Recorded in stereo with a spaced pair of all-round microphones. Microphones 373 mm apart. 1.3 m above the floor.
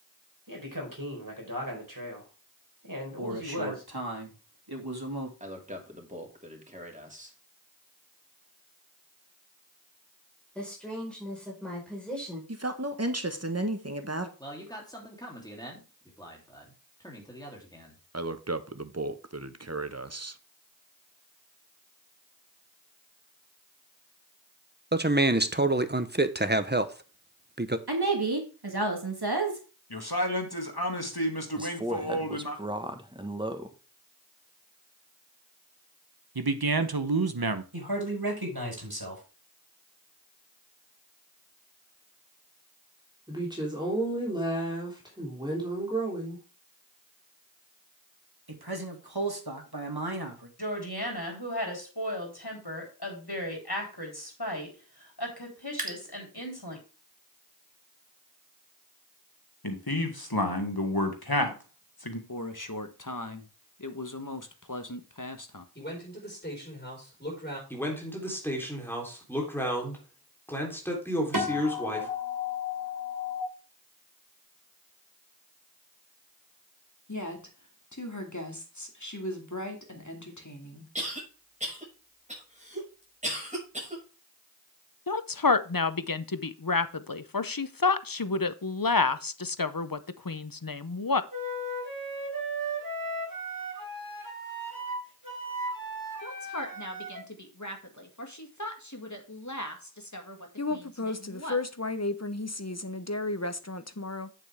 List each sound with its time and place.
0.5 s a man speaking: 60° right (ahead or behind), 4.5 m
3.2 s a man speaking: 75° right (ahead or behind), 2.5 m
5.4 s a man speaking: 20° right (ahead or behind), 2.5 m
10.6 s a woman speaking: 5° left (ahead or behind), 4.5 m
12.5 s a woman speaking: 40° right (ahead or behind), 1.4 m
14.4 s a man speaking: 10° left (ahead or behind), 3 m
18.1 s a man speaking: 40° right (ahead or behind), 0.8 m
24.9 s a man speaking: 25° right (ahead or behind), 0.9 m
27.9 s a woman speaking: 85° right, 1.8 m
29.9 s a man speaking: 80° left, 1.9 m
31.6 s a man speaking: 10° right (ahead or behind), 1.4 m
36.4 s a man speaking: 75° right (ahead or behind), 0.9 m
37.7 s a man speaking: 70° right (ahead or behind), 5 m
43.3 s a woman speaking: 10° right (ahead or behind), 3 m
48.5 s a man speaking: 75° right (ahead or behind), 2.5 m
50.6 s a woman speaking: 80° left, 4 m
55.8 s dripping: 70° right (ahead or behind), 1.6 m
59.6 s a man speaking: 70° left (ahead or behind), 1.9 m
62.3 s a man speaking: 55° left (ahead or behind), 1.2 m
65.8 s a man speaking: 25° left (ahead or behind), 4.5 m
67.7 s a man speaking: 5° left (ahead or behind), 3.5 m
71.3 s a guitar: 55° right (ahead or behind), 2.5 m
77.1 s a woman speaking: 50° left (ahead or behind), 2.5 m
81.0 s a cough: 20° right (ahead or behind), 6 m
85.1 s a woman speaking: 65° left (ahead or behind), 0.7 m
91.3 s a flute: 60° right (ahead or behind), 3 m
96.2 s a woman speaking: 50° left (ahead or behind), 2 m
100.6 s a woman speaking: 45° left (ahead or behind), 0.9 m